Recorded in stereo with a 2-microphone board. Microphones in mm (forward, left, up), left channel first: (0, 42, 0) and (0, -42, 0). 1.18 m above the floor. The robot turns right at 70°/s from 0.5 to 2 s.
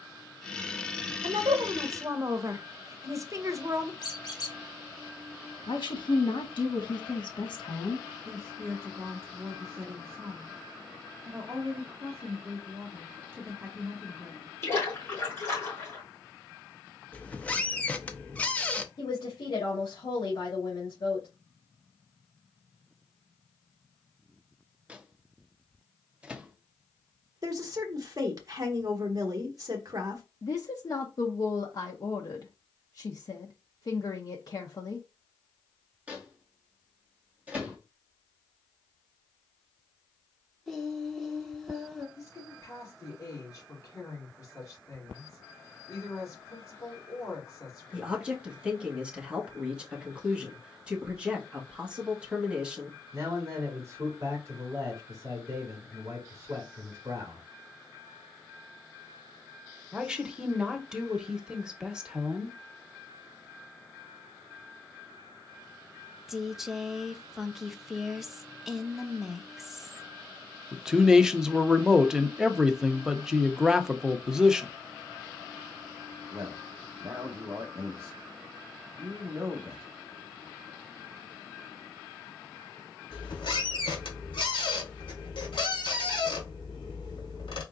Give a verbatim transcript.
Another one might swum over, and his fingers were on... Why should he not do what he thinks best, Helen? These spirits are gone toward the setting sun, and are already crossing the great water to the happy hunting ground. He was defeated almost wholly by the women's vote. There's a certain fate hanging over Millie, said Kraft. This is not the wool I ordered, she said, fingering it carefully. He's getting past the age for caring for such things, either as principal or accessory. The object of thinking is to help reach a conclusion, to project a possible termination. Now and then it would swoop back to the ledge beside David and wipe the sweat from his brow. Why should he not do what he thinks best, Helen? D J Funky Fierce in the mix. The two nations were remote in everything but geographical position. Well, now you are innocent. You know better.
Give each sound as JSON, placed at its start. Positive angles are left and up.
{"t": 1.2, "sound": "a woman speaking", "azimuth_deg": -90, "distance_m": 0.7}
{"t": 4.0, "sound": "a squeak", "side_deg": 55, "distance_m": 1.2}
{"t": 5.7, "sound": "a woman speaking", "side_deg": 70, "distance_m": 1.6}
{"t": 8.2, "sound": "a woman speaking", "side_deg": -30, "distance_m": 1.1}
{"t": 14.6, "sound": "a splash", "side_deg": 30, "distance_m": 3.0}
{"t": 17.1, "sound": "a squeak", "side_deg": 15, "distance_m": 0.6}
{"t": 19.0, "sound": "a woman speaking", "side_deg": 80, "distance_m": 2.5}
{"t": 24.9, "sound": "a microwave", "side_deg": -15, "distance_m": 0.6}
{"t": 27.4, "sound": "a woman speaking", "side_deg": -45, "distance_m": 1.1}
{"t": 30.4, "sound": "a woman speaking", "side_deg": 50, "distance_m": 0.7}
{"t": 36.1, "sound": "a microwave", "side_deg": -20, "distance_m": 1.6}
{"t": 40.7, "sound": "singing", "side_deg": 0, "distance_m": 0.9}
{"t": 42.2, "sound": "a woman speaking", "side_deg": 40, "distance_m": 3.0}
{"t": 47.9, "sound": "a man speaking", "side_deg": -10, "distance_m": 1.2}
{"t": 53.1, "sound": "a man speaking", "side_deg": -40, "distance_m": 2.0}
{"t": 59.9, "sound": "a woman speaking", "side_deg": -10, "distance_m": 0.9}
{"t": 66.3, "sound": "a woman speaking", "side_deg": -5, "distance_m": 0.6}
{"t": 70.7, "sound": "a man speaking", "side_deg": -5, "distance_m": 0.6}
{"t": 76.3, "sound": "a man speaking", "side_deg": -30, "distance_m": 1.0}
{"t": 83.1, "sound": "a squeak", "side_deg": 75, "distance_m": 1.7}